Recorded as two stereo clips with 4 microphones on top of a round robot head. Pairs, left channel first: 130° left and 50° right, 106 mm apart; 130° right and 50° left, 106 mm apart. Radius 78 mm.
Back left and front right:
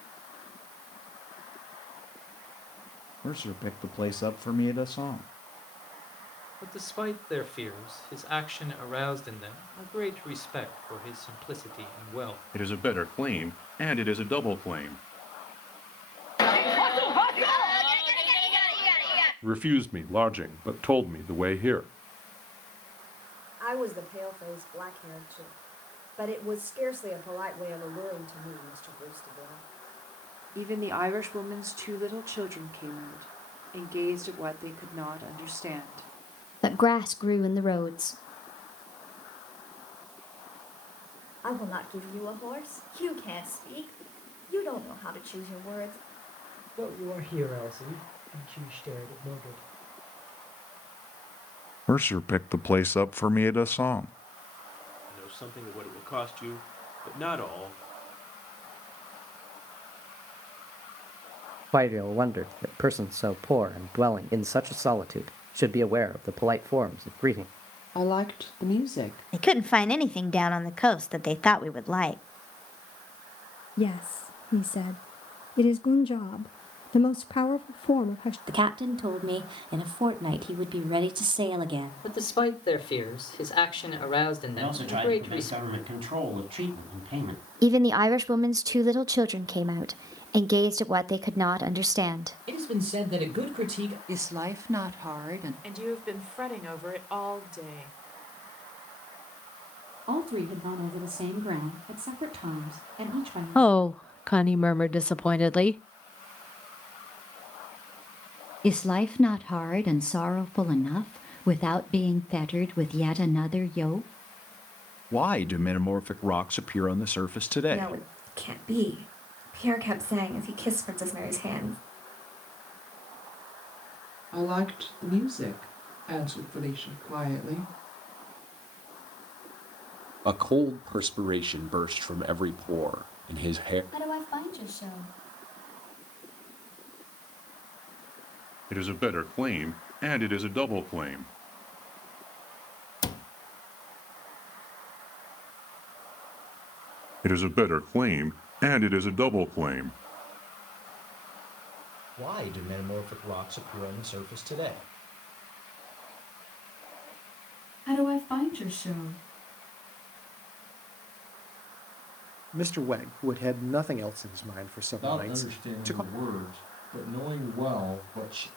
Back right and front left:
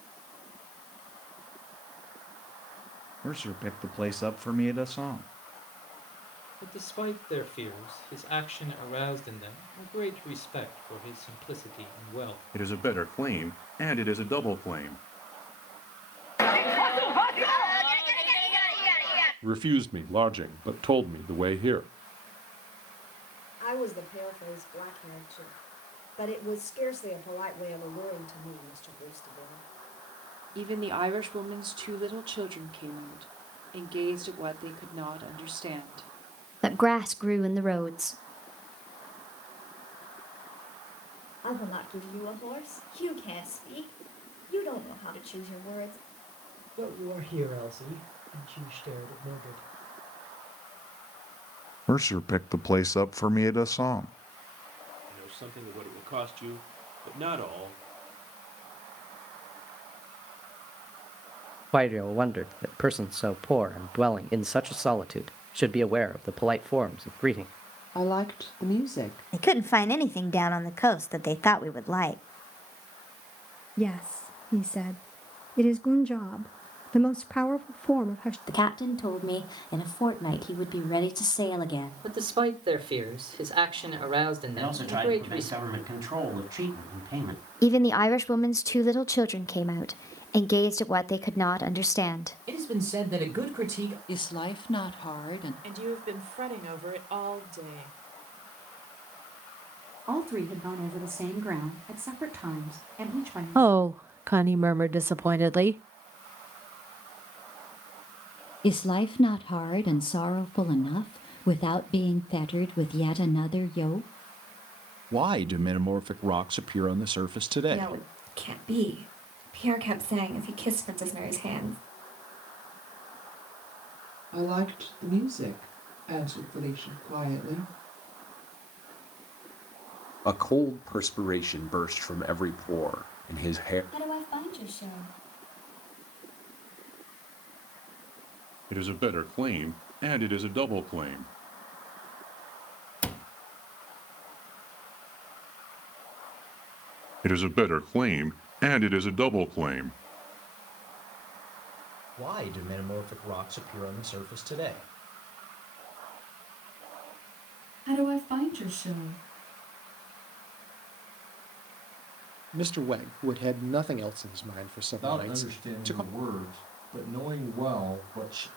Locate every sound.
3.2 s a man speaking: 140° left, 1.2 m
6.6 s a man speaking: 140° right, 2.5 m
12.5 s a man speaking: 165° right, 1.1 m
16.4 s a shout: 175° left, 1.2 m
19.4 s a man speaking: 25° left, 1.1 m
23.6 s a woman speaking: 120° right, 3 m
30.6 s a woman speaking: 15° left, 2.5 m
36.6 s a woman speaking: 135° left, 0.9 m
41.4 s a woman speaking: 155° right, 3.5 m
46.8 s a man speaking: 30° left, 3 m
51.9 s a man speaking: 170° right, 0.5 m
55.1 s a man speaking: 50° left, 2.5 m
61.7 s a man speaking: 30° right, 0.6 m
68.0 s a woman speaking: 175° left, 1.2 m
69.3 s a woman speaking: 160° right, 0.8 m
73.8 s a woman speaking: 150° left, 0.8 m
78.5 s a woman speaking: 85° right, 1.7 m
82.0 s a man speaking: 85° left, 2.5 m
84.6 s a man speaking: 5° right, 4.5 m
87.6 s a woman speaking: 85° right, 0.9 m
92.5 s a man speaking: 5° right, 4 m
94.1 s a woman speaking: 105° right, 1.4 m
95.6 s a woman speaking: 35° left, 2 m
100.1 s a woman speaking: 20° right, 2 m
103.5 s a woman speaking: 70° left, 0.5 m
108.6 s a woman speaking: 150° right, 0.8 m
115.1 s a man speaking: 60° left, 0.8 m
117.7 s a woman speaking: 15° left, 4 m
124.3 s a woman speaking: 35° left, 7.5 m
130.2 s a man speaking: 80° right, 1.1 m
133.9 s a woman speaking: 170° right, 4.5 m
138.7 s a man speaking: 35° left, 0.9 m
143.0 s a cupboard door: 160° left, 0.7 m
147.2 s a man speaking: 25° right, 0.8 m
152.2 s a man speaking: straight ahead, 3.5 m
157.9 s a woman speaking: 50° left, 7 m
162.5 s a man speaking: 15° left, 0.9 m
165.0 s a man speaking: straight ahead, 4 m